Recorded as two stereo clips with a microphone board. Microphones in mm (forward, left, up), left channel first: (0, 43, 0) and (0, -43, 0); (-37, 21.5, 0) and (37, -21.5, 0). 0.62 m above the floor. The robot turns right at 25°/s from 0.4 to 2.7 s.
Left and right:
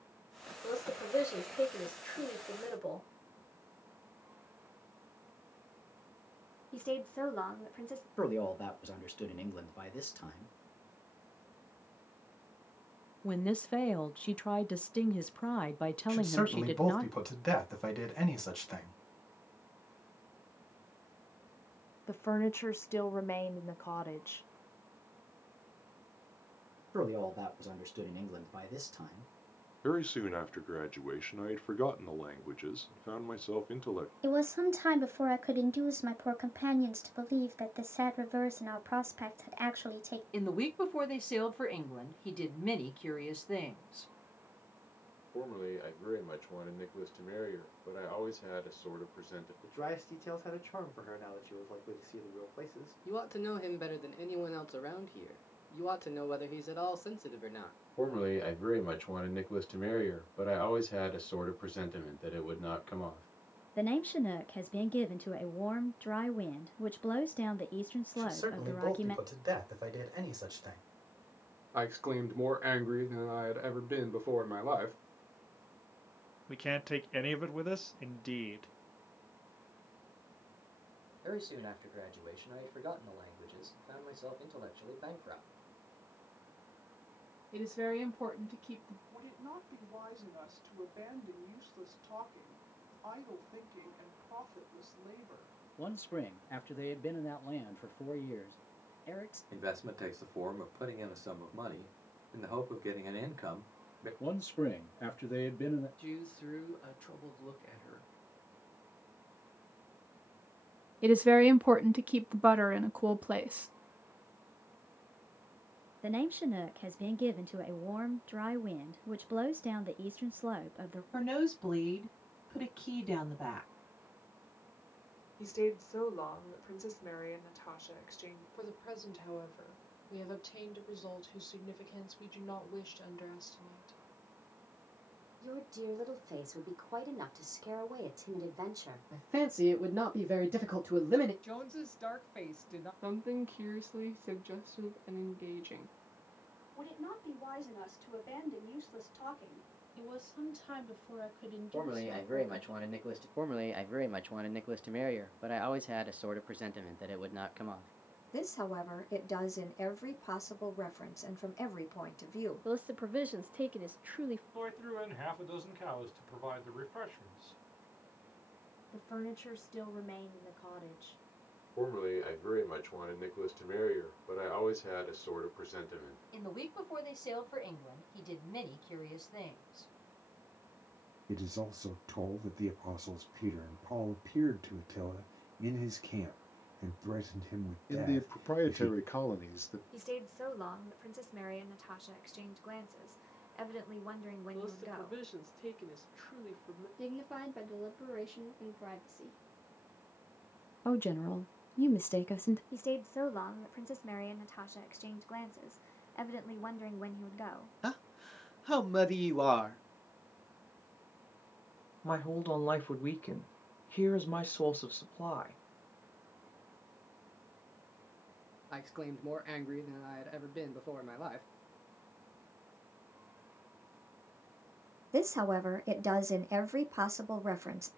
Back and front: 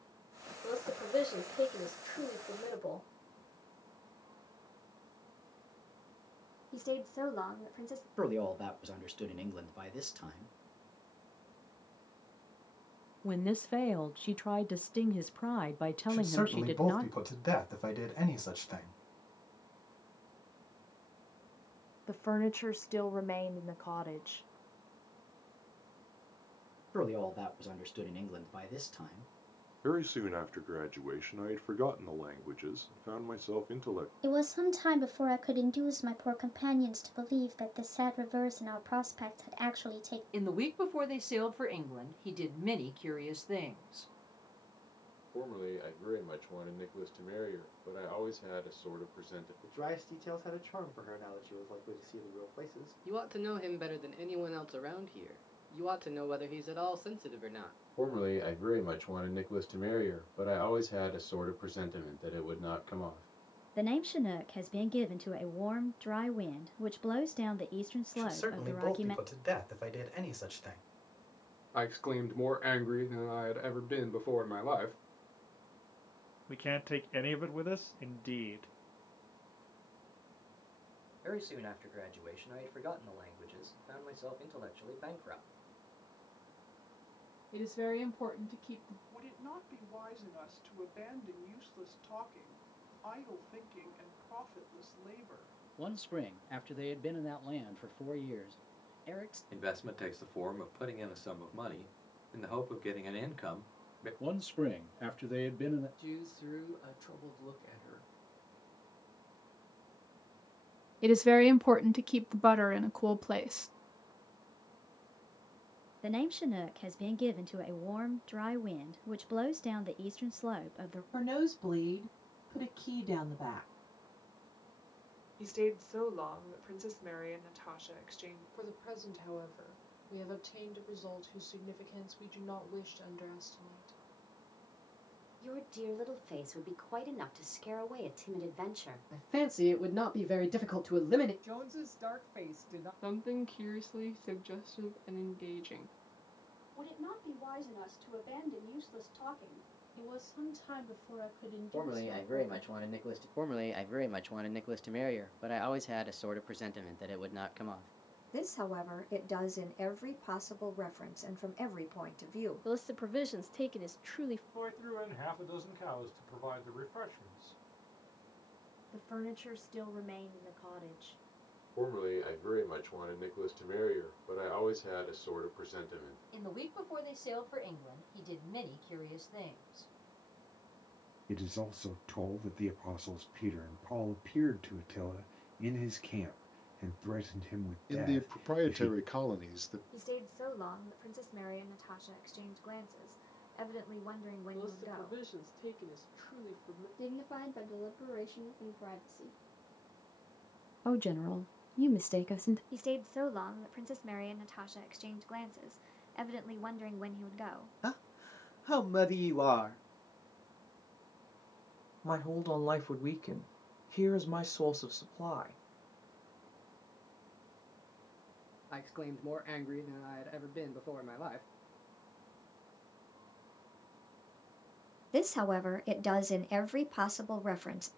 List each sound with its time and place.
0.6 s a woman speaking: 125° left, 2.5 m; by 3.1 s 175° left, 2.5 m
6.7 s a woman speaking: 160° left, 1.6 m
8.2 s a man speaking: 40° left, 1.4 m
13.2 s a woman speaking: 125° left, 0.6 m
16.1 s a man speaking: 175° left, 3 m
22.1 s a woman speaking: 120° left, 0.6 m
26.9 s a man speaking: 135° right, 1.4 m
29.8 s a man speaking: 20° left, 0.8 m
34.2 s a woman speaking: 40° right, 1.0 m
40.3 s a woman speaking: 35° left, 1.2 m
45.3 s a man speaking: 135° left, 1.8 m
49.6 s a man speaking: 135° left, 2.0 m
53.0 s a man speaking: 40° left, 1.1 m
58.0 s a man speaking: 165° left, 2.5 m
63.8 s a woman speaking: 100° left, 0.5 m
68.2 s a man speaking: 120° right, 2 m
71.7 s a man speaking: 145° right, 1.6 m
76.5 s a man speaking: 165° left, 0.6 m
81.2 s a man speaking: 100° right, 1.8 m
87.5 s a woman speaking: 165° right, 2.5 m
89.1 s a woman speaking: 130° right, 2.5 m
95.8 s a man speaking: 85° left, 0.8 m
99.5 s a man speaking: 125° right, 1.6 m
104.2 s a man speaking: 60° left, 0.8 m
106.0 s a man speaking: 160° left, 1.8 m
111.0 s a woman speaking: 90° right, 0.5 m
116.0 s a woman speaking: 85° right, 0.5 m
121.1 s a woman speaking: 170° left, 3.5 m
125.4 s a woman speaking: 50° left, 1.6 m
128.5 s a woman speaking: 115° left, 2 m
135.4 s a woman speaking: 105° right, 1.8 m
139.1 s a man speaking: 130° right, 1.3 m
141.4 s a woman speaking: 15° left, 1.1 m
143.0 s a woman speaking: 140° right, 1.3 m
146.8 s a woman speaking: 140° left, 3.5 m
150.0 s a woman speaking: 165° right, 3.5 m
151.7 s a man speaking: 165° right, 2.5 m
153.4 s a man speaking: 115° right, 0.5 m
158.3 s a woman speaking: 115° left, 1.3 m
162.7 s a woman speaking: 120° right, 0.6 m
164.5 s a man speaking: 175° right, 3.5 m
168.9 s a woman speaking: 60° left, 1.3 m
171.8 s a man speaking: 140° left, 3.5 m
176.3 s a woman speaking: 125° left, 2.5 m
181.3 s a man speaking: 105° right, 0.8 m
187.9 s a man speaking: 65° left, 0.8 m
189.9 s a woman speaking: 175° right, 2 m
194.5 s a woman speaking: 175° left, 1.4 m
197.0 s a woman speaking: 175° right, 1.1 m
200.8 s a woman speaking: 115° left, 0.7 m
202.7 s a woman speaking: 45° left, 0.8 m
207.8 s a man speaking: 175° left, 0.9 m
212.0 s a woman speaking: 140° left, 1.2 m
218.7 s a man speaking: 175° right, 0.8 m
225.1 s a woman speaking: 115° right, 0.9 m